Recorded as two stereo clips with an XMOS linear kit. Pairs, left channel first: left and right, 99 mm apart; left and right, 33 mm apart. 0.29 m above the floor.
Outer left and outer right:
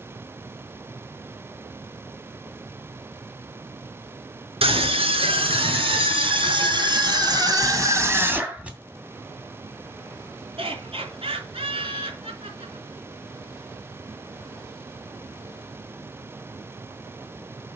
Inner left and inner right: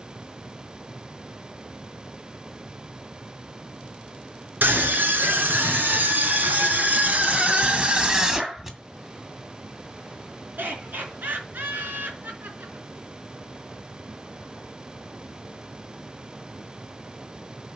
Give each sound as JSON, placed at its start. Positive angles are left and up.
{"t": 4.6, "sound": "a scream", "side_deg": -75, "distance_m": 4.5}
{"t": 10.6, "sound": "laughter", "side_deg": -70, "distance_m": 4.5}